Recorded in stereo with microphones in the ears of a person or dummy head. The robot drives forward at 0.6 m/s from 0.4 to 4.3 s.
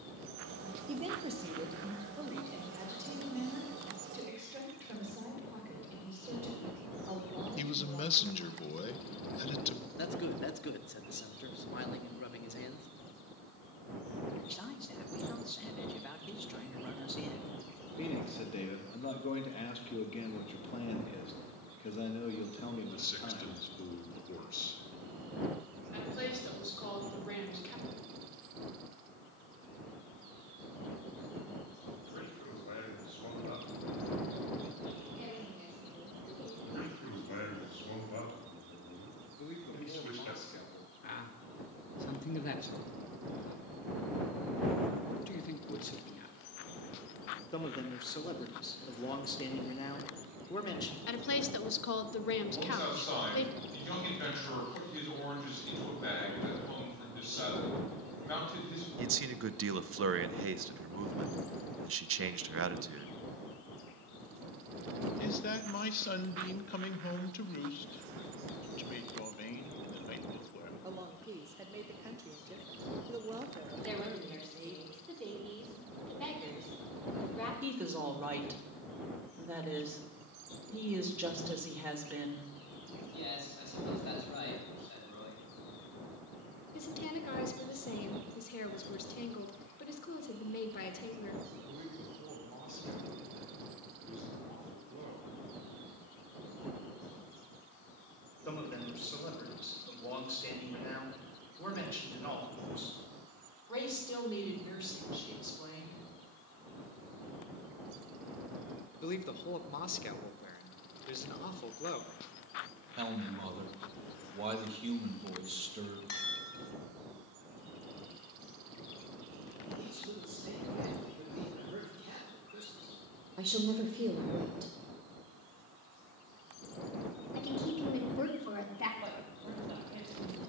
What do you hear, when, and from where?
0.9 s a woman speaking: 35° right (ahead or behind), 0.8 m; by 8.6 s 10° right (ahead or behind), 3 m
7.6 s a man speaking: 35° left (ahead or behind), 0.6 m
10.0 s a man speaking: 50° left (ahead or behind), 0.9 m
14.5 s a man speaking: 5° left (ahead or behind), 1.3 m
18.0 s a man speaking: 35° left (ahead or behind), 1.1 m
22.9 s a man speaking: 75° left (ahead or behind), 2.5 m
25.9 s a woman speaking: 10° left (ahead or behind), 5 m
32.1 s a man speaking: 50° left (ahead or behind), 5.5 m
35.2 s a woman speaking: 40° right (ahead or behind), 2.5 m
36.6 s a man speaking: 60° left (ahead or behind), 5.5 m
39.3 s a man speaking: 70° left (ahead or behind), 1.2 m
41.0 s a man speaking: 40° left (ahead or behind), 0.7 m
47.5 s a man speaking: 20° left (ahead or behind), 0.7 m
51.1 s a woman speaking: 70° left (ahead or behind), 1.0 m
52.5 s a man speaking: 15° left (ahead or behind), 6.5 m
59.0 s a man speaking: 65° right (ahead or behind), 0.5 m
65.2 s a man speaking: 55° left (ahead or behind), 0.9 m
70.8 s a woman speaking: 15° right (ahead or behind), 0.5 m
73.8 s a woman speaking: 5° left (ahead or behind), 3.5 m
77.6 s a woman speaking: 10° right (ahead or behind), 1.8 m
83.1 s a man speaking: 60° left (ahead or behind), 3.5 m
86.7 s a woman speaking: 50° left (ahead or behind), 0.9 m
91.6 s a man speaking: 40° right (ahead or behind), 3.5 m
98.5 s a man speaking: 15° left (ahead or behind), 4 m
103.7 s a woman speaking: 20° left (ahead or behind), 4.5 m
108.9 s a man speaking: 50° left (ahead or behind), 0.9 m
113.0 s a man speaking: 30° right (ahead or behind), 1.5 m
116.1 s a chime: 60° left (ahead or behind), 3.5 m
119.8 s a man speaking: 50° right (ahead or behind), 4 m
123.4 s a woman speaking: 20° right (ahead or behind), 1.0 m
127.3 s a woman speaking: 50° left (ahead or behind), 3 m
129.0 s a woman speaking: 25° right (ahead or behind), 4.5 m